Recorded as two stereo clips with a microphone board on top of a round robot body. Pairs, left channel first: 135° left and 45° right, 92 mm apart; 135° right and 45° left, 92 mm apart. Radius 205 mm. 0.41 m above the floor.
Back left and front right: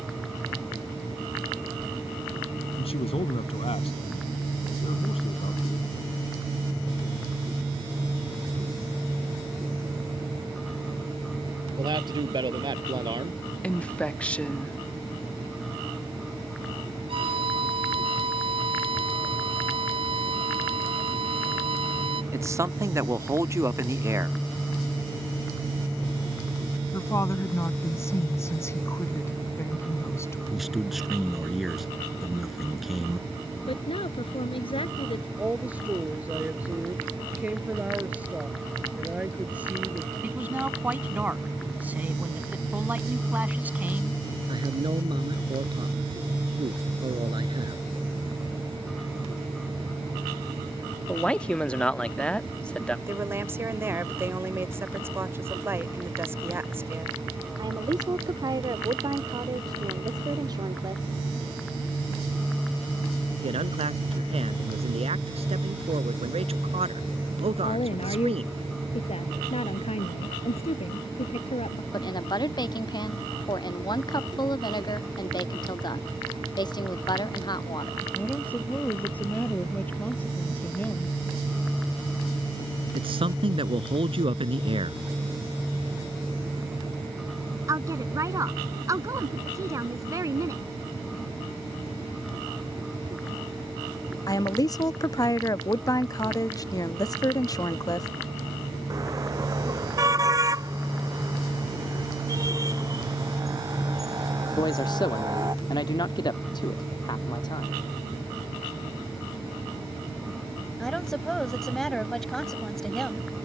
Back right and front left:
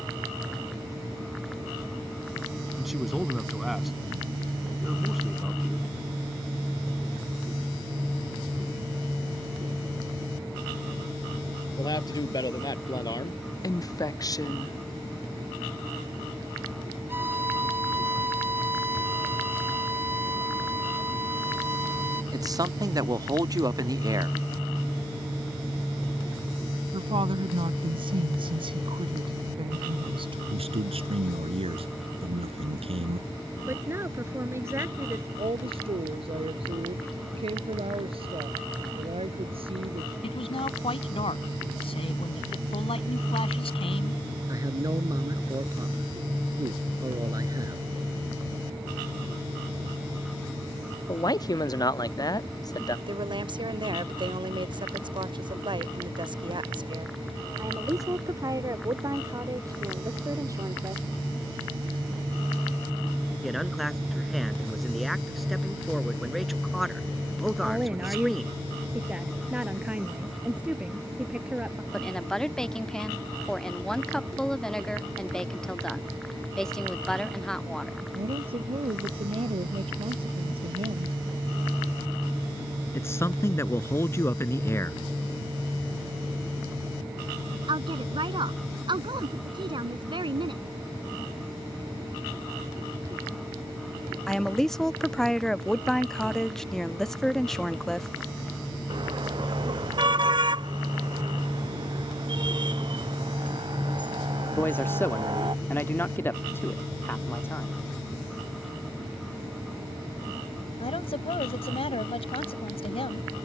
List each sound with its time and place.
2.8 s a man speaking: 135° left
11.8 s a man speaking: 85° right
13.6 s a woman speaking: 155° right
17.1 s a violin: 20° right
22.3 s a man speaking: 10° left
26.9 s a woman speaking: 75° left
30.5 s a man speaking: 45° left
33.7 s a woman speaking: 110° left
35.4 s a woman speaking: 30° left
40.2 s a man speaking: 120° right
44.5 s a man speaking: 5° right
51.1 s a man speaking: 150° right
53.1 s a woman speaking: 20° left
57.6 s a woman speaking: 5° right
63.4 s a man speaking: 45° right
67.6 s a woman speaking: 125° left
71.9 s a woman speaking: 145° left
78.1 s a woman speaking: 60° left
82.9 s a man speaking: 70° right
87.7 s a woman speaking: 10° left
94.3 s a woman speaking: 145° left
98.9 s a car horn: 10° left
104.5 s a man speaking: 165° left
110.8 s a woman speaking: 140° right